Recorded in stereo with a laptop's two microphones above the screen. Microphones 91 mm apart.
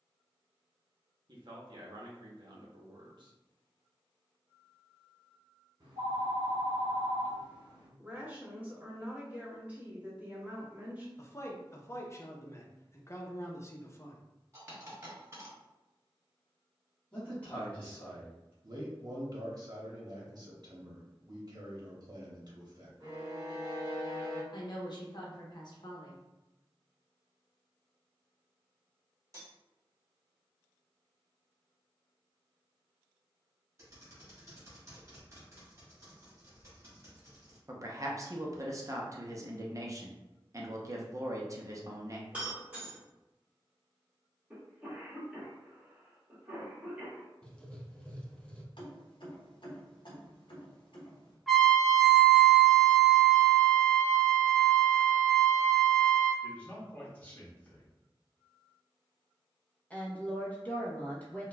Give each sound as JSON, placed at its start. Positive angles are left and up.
{"t": 1.3, "sound": "a man speaking", "side_deg": -55, "distance_m": 0.8}
{"t": 5.8, "sound": "a phone ringing", "side_deg": -45, "distance_m": 0.9}
{"t": 8.0, "sound": "a woman speaking", "side_deg": -15, "distance_m": 1.5}
{"t": 11.2, "sound": "a man speaking", "side_deg": 30, "distance_m": 0.7}
{"t": 14.5, "sound": "a dropped coin", "side_deg": -30, "distance_m": 1.8}
{"t": 17.1, "sound": "a man speaking", "side_deg": 20, "distance_m": 1.4}
{"t": 18.6, "sound": "a man speaking", "side_deg": -45, "distance_m": 1.2}
{"t": 23.0, "sound": "a violin", "side_deg": -45, "distance_m": 1.6}
{"t": 24.5, "sound": "a woman speaking", "side_deg": 50, "distance_m": 0.9}
{"t": 29.3, "sound": "cutlery clinking", "side_deg": -35, "distance_m": 1.3}
{"t": 33.8, "sound": "typing on a keyboard", "side_deg": -30, "distance_m": 1.3}
{"t": 37.7, "sound": "a man speaking", "side_deg": -35, "distance_m": 0.6}
{"t": 42.3, "sound": "breaking glass", "side_deg": -15, "distance_m": 1.4}
{"t": 44.5, "sound": "a cough", "side_deg": -10, "distance_m": 1.3}
{"t": 47.4, "sound": "writing", "side_deg": 10, "distance_m": 0.7}
{"t": 48.8, "sound": "keys jangling", "side_deg": 55, "distance_m": 0.8}
{"t": 51.5, "sound": "a trumpet", "side_deg": 0, "distance_m": 0.7}
{"t": 56.4, "sound": "a man speaking", "side_deg": 20, "distance_m": 1.5}
{"t": 59.9, "sound": "a woman speaking", "side_deg": 15, "distance_m": 0.8}